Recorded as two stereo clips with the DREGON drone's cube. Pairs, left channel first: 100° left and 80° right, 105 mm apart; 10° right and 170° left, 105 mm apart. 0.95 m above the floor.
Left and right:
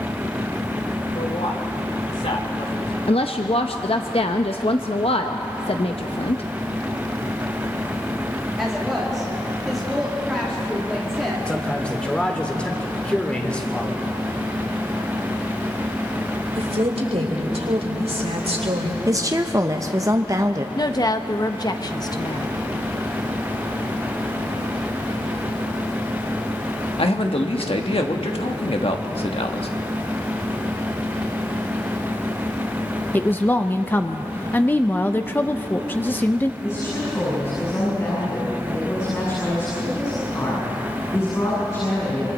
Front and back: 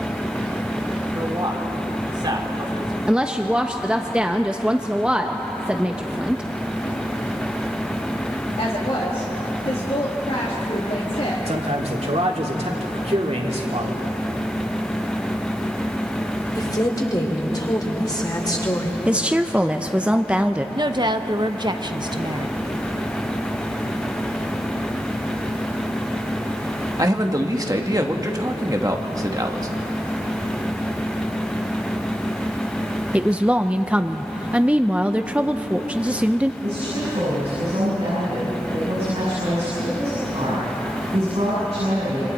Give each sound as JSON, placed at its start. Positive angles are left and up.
{"t": 1.1, "sound": "a man speaking", "azimuth_deg": 125, "distance_m": 2.5}
{"t": 3.1, "sound": "a woman speaking", "azimuth_deg": 90, "distance_m": 0.6}
{"t": 8.6, "sound": "a woman speaking", "azimuth_deg": 10, "distance_m": 2.0}
{"t": 11.5, "sound": "a man speaking", "azimuth_deg": 180, "distance_m": 2.5}
{"t": 16.6, "sound": "a woman speaking", "azimuth_deg": -65, "distance_m": 3.0}
{"t": 19.1, "sound": "a woman speaking", "azimuth_deg": -115, "distance_m": 0.6}
{"t": 20.8, "sound": "a woman speaking", "azimuth_deg": 140, "distance_m": 0.8}
{"t": 27.0, "sound": "a man speaking", "azimuth_deg": 115, "distance_m": 1.3}
{"t": 33.1, "sound": "a woman speaking", "azimuth_deg": 115, "distance_m": 0.5}
{"t": 36.6, "sound": "a woman speaking", "azimuth_deg": 165, "distance_m": 8.0}